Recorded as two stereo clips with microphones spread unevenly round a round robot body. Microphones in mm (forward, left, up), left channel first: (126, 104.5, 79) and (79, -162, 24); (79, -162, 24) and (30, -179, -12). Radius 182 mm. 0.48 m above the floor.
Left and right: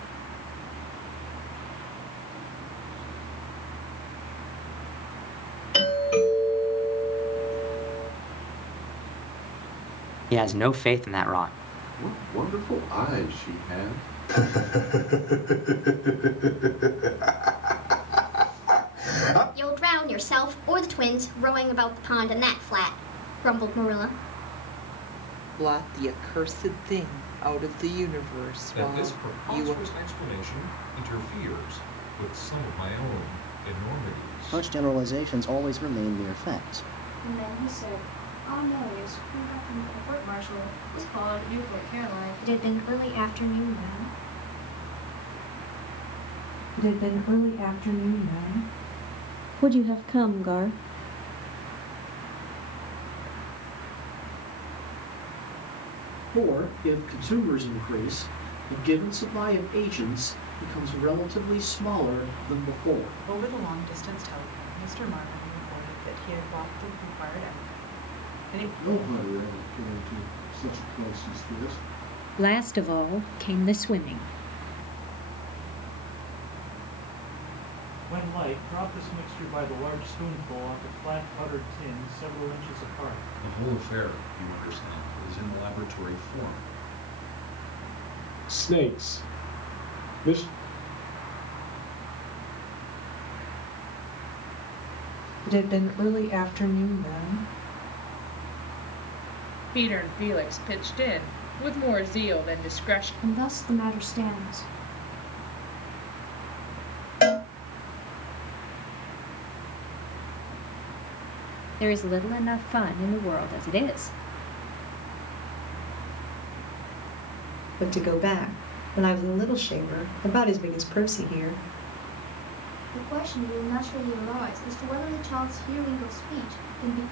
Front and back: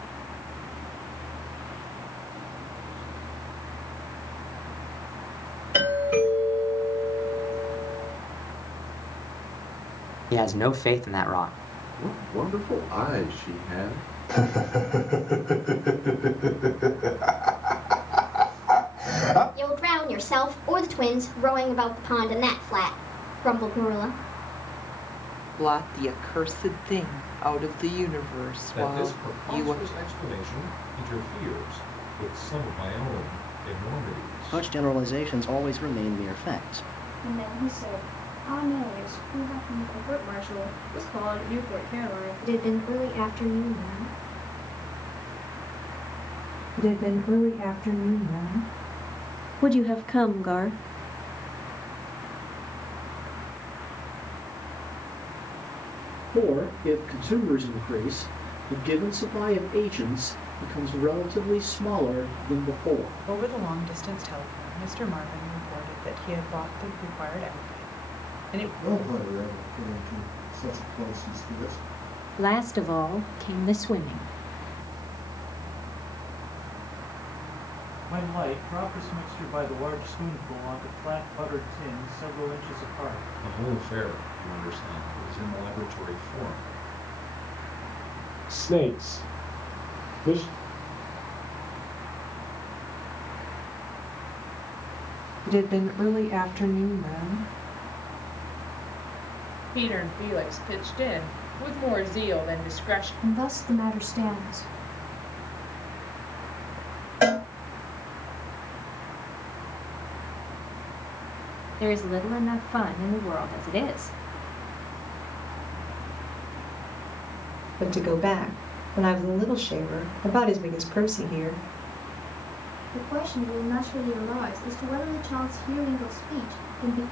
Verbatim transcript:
He has no faith in that rock. What wonderful eyes she has. You'll drown yourself or the twins rowing about the pond in that flat, grumbled Marilla. Blot the accursed thing out of the universe while you... At this preposterous explanation interferes with some of my own enormities. Such generalizations always remain mere facts. And then he said, "Ah, no, yes, who happened to the court-martial was called Newport, Carolina. It had been early afternoon then. It had been early afternoon then. Would you have come, Garth?" Or, if consumers increase, the given supply of agents becomes relatively smaller than before. Over the long-distance telephone, Mister Marvin reported that he had bought the required everything. And it nobody ever put into such a place as this. Last of all came the swimming. When light, drop this mixture by the large spoonful onto flat buttered tins several inches apart. The whole affair, you understand, is in laboratory form. Snakes. This... It had been early afternoon then. Peter and Felix pitched in, with more zeal than discretion. And thus the matter stands. There is little enough fun in the world as it is. But to go back, when I was a little shaver, about as big as Percy here. The question will naturally arise as to whether the child's hearing of speech can be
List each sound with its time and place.
5.7 s a doorbell: 155° left, 7 m
10.3 s a man speaking: 20° right, 1.1 m
12.0 s a man speaking: 160° left, 4.5 m
14.3 s laughter: 130° left, 2 m
19.6 s a woman speaking: 100° left, 1.5 m
25.6 s a woman speaking: 75° right, 1.2 m
28.8 s a man speaking: 120° left, 2.5 m
34.5 s a man speaking: 105° right, 0.7 m
37.2 s a woman speaking: 150° left, 6.5 m
39.9 s a woman speaking: 135° left, 4 m
42.4 s a woman speaking: 100° left, 1.6 m
46.8 s a woman speaking: 95° left, 3.5 m
49.6 s a woman speaking: 115° right, 0.8 m
56.3 s a man speaking: 150° left, 6.5 m
63.3 s a woman speaking: 120° right, 2.5 m
68.8 s a man speaking: 150° right, 5.5 m
72.4 s a woman speaking: 40° left, 0.7 m
78.1 s a man speaking: 165° right, 3 m
83.4 s a man speaking: 120° left, 3 m
88.5 s a man speaking: 115° left, 1.2 m
95.5 s a woman speaking: 160° left, 2 m
99.8 s a woman speaking: 55° left, 1.2 m
103.2 s a woman speaking: 165° right, 3 m
107.2 s a cowbell: 145° left, 2.5 m
111.8 s a woman speaking: 135° left, 1.0 m
117.8 s a woman speaking: 150° left, 2 m
122.9 s a woman speaking: 170° left, 6 m